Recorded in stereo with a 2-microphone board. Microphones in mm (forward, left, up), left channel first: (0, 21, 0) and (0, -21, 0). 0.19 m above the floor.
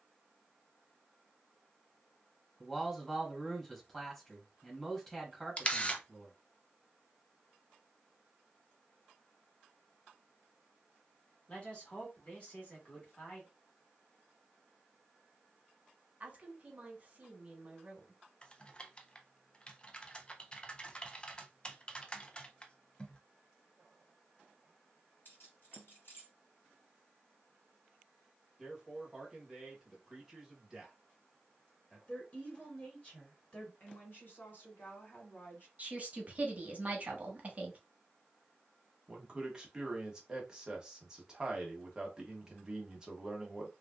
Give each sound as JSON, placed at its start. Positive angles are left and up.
{"t": 2.6, "sound": "a man speaking", "side_deg": 10, "distance_m": 2.0}
{"t": 5.6, "sound": "a camera shutter", "side_deg": 30, "distance_m": 0.6}
{"t": 11.5, "sound": "a man speaking", "side_deg": 30, "distance_m": 1.6}
{"t": 16.2, "sound": "a woman speaking", "side_deg": -35, "distance_m": 1.2}
{"t": 18.4, "sound": "typing on a keyboard", "side_deg": 25, "distance_m": 0.5}
{"t": 25.2, "sound": "keys jangling", "side_deg": 50, "distance_m": 1.7}
{"t": 28.6, "sound": "a man speaking", "side_deg": -5, "distance_m": 1.5}
{"t": 32.1, "sound": "a woman speaking", "side_deg": 25, "distance_m": 1.3}
{"t": 33.8, "sound": "a woman speaking", "side_deg": 50, "distance_m": 1.6}
{"t": 35.8, "sound": "a woman speaking", "side_deg": -35, "distance_m": 1.2}
{"t": 39.1, "sound": "a man speaking", "side_deg": -15, "distance_m": 1.0}